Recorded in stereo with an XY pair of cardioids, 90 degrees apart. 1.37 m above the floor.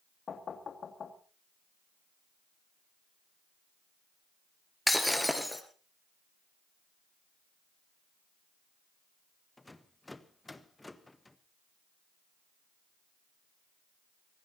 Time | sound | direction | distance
0.3 | knocking | 50° left | 2.5 m
4.9 | breaking glass | 5° left | 4 m
9.6 | a rattle | 15° left | 1.4 m